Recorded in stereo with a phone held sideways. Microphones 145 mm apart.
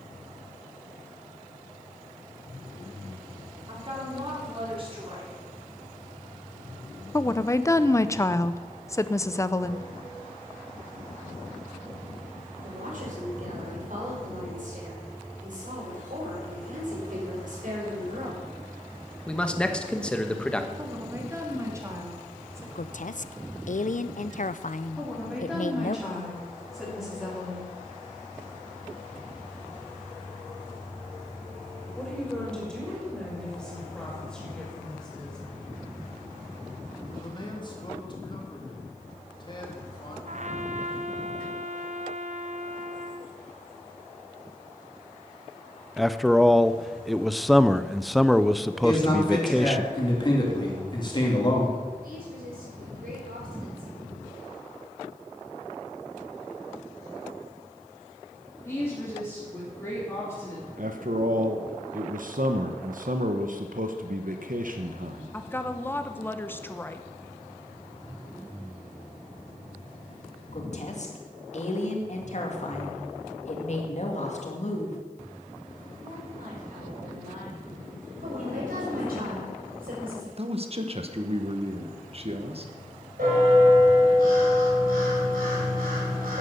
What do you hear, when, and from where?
3.7 s a woman speaking: 40° right (ahead or behind), 4.5 m
7.1 s a woman speaking: 20° left (ahead or behind), 0.6 m
12.6 s a woman speaking: 65° right (ahead or behind), 5 m
19.3 s a man speaking: 5° left (ahead or behind), 1.2 m
20.8 s a woman speaking: 20° right (ahead or behind), 3 m
22.8 s a woman speaking: 60° left (ahead or behind), 0.5 m
25.0 s a woman speaking: centre (ahead or behind), 4 m
31.9 s a woman speaking: 5° left (ahead or behind), 5 m
37.1 s a man speaking: 35° left (ahead or behind), 3 m
40.3 s a trumpet: 55° right (ahead or behind), 0.7 m
46.0 s a man speaking: centre (ahead or behind), 0.5 m
48.8 s a man speaking: 30° left (ahead or behind), 3 m
52.0 s a woman speaking: 85° right, 6 m
58.6 s a woman speaking: 20° left (ahead or behind), 3 m
60.8 s a man speaking: 70° right (ahead or behind), 1.0 m
65.3 s a woman speaking: 15° left (ahead or behind), 1.0 m
70.5 s a woman speaking: 50° left (ahead or behind), 2.5 m
76.0 s a woman speaking: 65° right (ahead or behind), 5.5 m
78.2 s a woman speaking: 80° right, 6 m
80.4 s a man speaking: 45° right (ahead or behind), 1.3 m
83.2 s a bell: 80° right, 6.5 m